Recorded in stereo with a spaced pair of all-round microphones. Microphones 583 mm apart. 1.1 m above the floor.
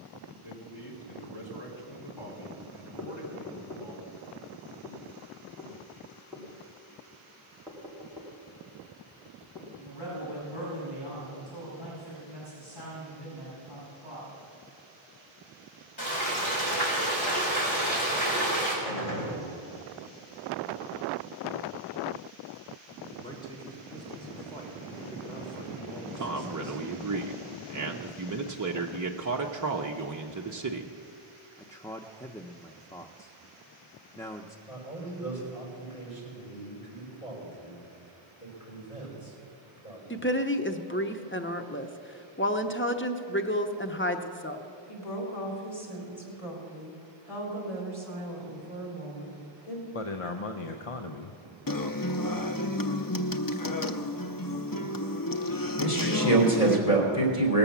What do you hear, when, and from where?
0.4 s a man speaking: 45° left (ahead or behind), 3.5 m
3.0 s knocking: 5° right (ahead or behind), 2 m
9.8 s a man speaking: 45° left (ahead or behind), 6 m
16.0 s frying: 50° left (ahead or behind), 4 m
18.9 s a gunshot: 65° left (ahead or behind), 4.5 m
23.1 s a man speaking: 10° left (ahead or behind), 3 m
26.2 s a man speaking: 30° right (ahead or behind), 0.7 m
31.6 s a man speaking: 10° left (ahead or behind), 0.6 m
34.7 s a man speaking: 75° left (ahead or behind), 5 m
40.1 s a woman speaking: 20° left (ahead or behind), 0.8 m
44.9 s a woman speaking: 80° left, 4 m
49.9 s a man speaking: 65° left (ahead or behind), 0.7 m
51.7 s a guitar: 35° left (ahead or behind), 0.6 m
55.8 s a man speaking: 85° left, 3.5 m